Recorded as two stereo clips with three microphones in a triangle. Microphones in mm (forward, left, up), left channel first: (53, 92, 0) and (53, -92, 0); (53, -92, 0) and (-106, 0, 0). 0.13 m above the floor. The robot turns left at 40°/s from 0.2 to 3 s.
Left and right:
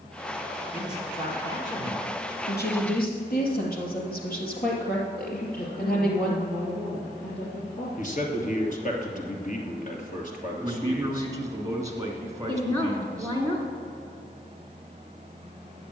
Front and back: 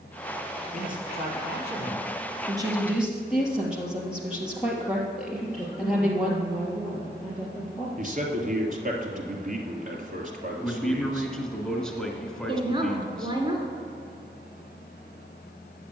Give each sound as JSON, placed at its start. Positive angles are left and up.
{"t": 0.7, "sound": "a man speaking", "azimuth_deg": -170, "distance_m": 3.5}
{"t": 2.5, "sound": "a woman speaking", "azimuth_deg": 85, "distance_m": 3.0}
{"t": 5.3, "sound": "a woman speaking", "azimuth_deg": 60, "distance_m": 3.0}
{"t": 8.0, "sound": "a man speaking", "azimuth_deg": 125, "distance_m": 2.5}
{"t": 10.6, "sound": "a man speaking", "azimuth_deg": -105, "distance_m": 1.7}
{"t": 12.5, "sound": "a woman speaking", "azimuth_deg": 145, "distance_m": 1.8}